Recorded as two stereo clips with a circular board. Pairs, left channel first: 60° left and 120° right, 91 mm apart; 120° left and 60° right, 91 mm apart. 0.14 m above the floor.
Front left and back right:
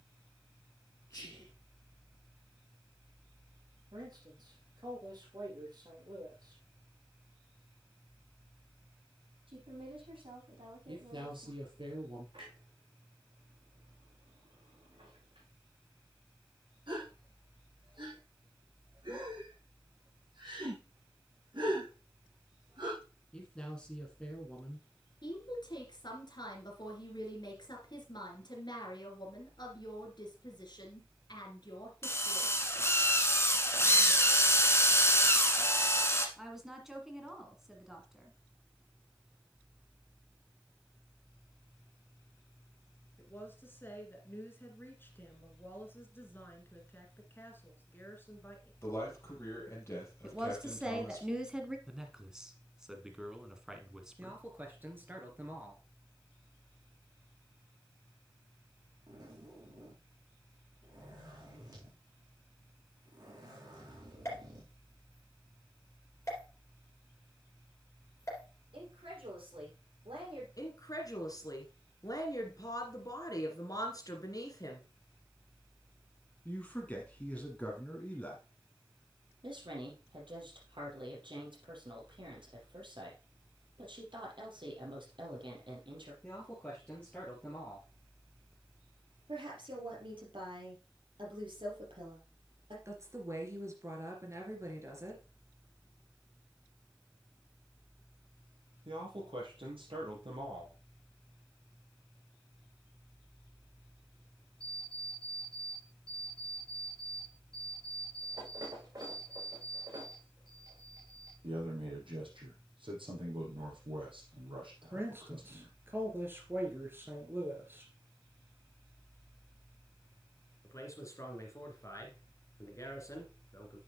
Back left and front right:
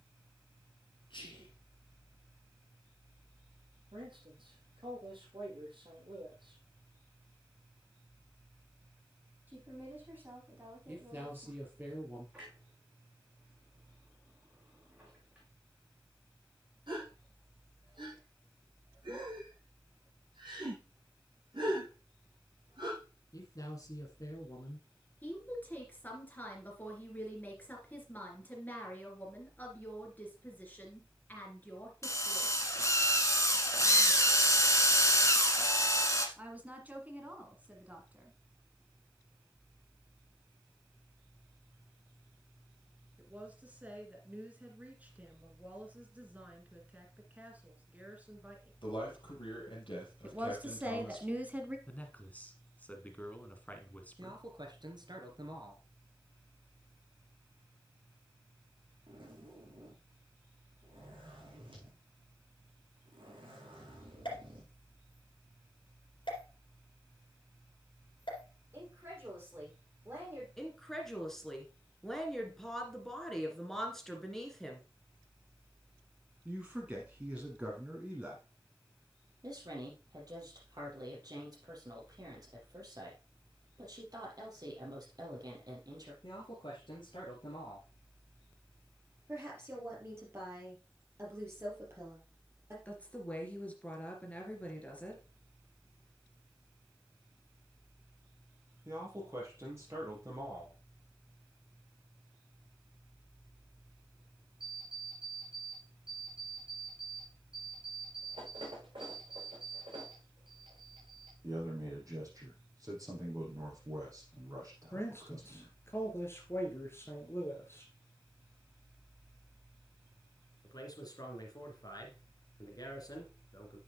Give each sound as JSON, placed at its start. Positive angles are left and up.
{"t": 1.1, "sound": "whispering", "azimuth_deg": 115, "distance_m": 2.5}
{"t": 3.9, "sound": "a man speaking", "azimuth_deg": -80, "distance_m": 4.5}
{"t": 9.5, "sound": "a woman speaking", "azimuth_deg": -125, "distance_m": 6.0}
{"t": 10.9, "sound": "a man speaking", "azimuth_deg": -125, "distance_m": 3.5}
{"t": 12.3, "sound": "a clunk", "azimuth_deg": -130, "distance_m": 4.5}
{"t": 16.9, "sound": "a gasp", "azimuth_deg": -90, "distance_m": 5.0}
{"t": 23.3, "sound": "a man speaking", "azimuth_deg": 135, "distance_m": 1.5}
{"t": 25.2, "sound": "a woman speaking", "azimuth_deg": 55, "distance_m": 2.5}
{"t": 32.0, "sound": "a drill", "azimuth_deg": 100, "distance_m": 1.3}
{"t": 36.4, "sound": "a woman speaking", "azimuth_deg": -45, "distance_m": 1.6}
{"t": 43.2, "sound": "a woman speaking", "azimuth_deg": 5, "distance_m": 2.0}
{"t": 48.8, "sound": "a man speaking", "azimuth_deg": 115, "distance_m": 4.0}
{"t": 50.2, "sound": "a woman speaking", "azimuth_deg": -60, "distance_m": 1.2}
{"t": 51.9, "sound": "a man speaking", "azimuth_deg": 165, "distance_m": 1.3}
{"t": 54.2, "sound": "a man speaking", "azimuth_deg": -55, "distance_m": 2.0}
{"t": 59.1, "sound": "a zipper", "azimuth_deg": -80, "distance_m": 4.5}
{"t": 64.2, "sound": "a pop", "azimuth_deg": 115, "distance_m": 4.0}
{"t": 68.7, "sound": "a woman speaking", "azimuth_deg": -125, "distance_m": 5.5}
{"t": 70.6, "sound": "a woman speaking", "azimuth_deg": 35, "distance_m": 2.0}
{"t": 76.5, "sound": "a man speaking", "azimuth_deg": 0, "distance_m": 1.6}
{"t": 79.4, "sound": "a woman speaking", "azimuth_deg": -100, "distance_m": 4.0}
{"t": 86.2, "sound": "a man speaking", "azimuth_deg": 135, "distance_m": 2.5}
{"t": 89.3, "sound": "a woman speaking", "azimuth_deg": -120, "distance_m": 4.0}
{"t": 92.8, "sound": "a woman speaking", "azimuth_deg": -170, "distance_m": 3.0}
{"t": 98.8, "sound": "a man speaking", "azimuth_deg": -115, "distance_m": 4.5}
{"t": 104.6, "sound": "an alarm clock", "azimuth_deg": -75, "distance_m": 6.0}
{"t": 111.4, "sound": "a man speaking", "azimuth_deg": -110, "distance_m": 5.0}
{"t": 114.9, "sound": "a man speaking", "azimuth_deg": 180, "distance_m": 2.0}
{"t": 120.6, "sound": "a man speaking", "azimuth_deg": 100, "distance_m": 2.5}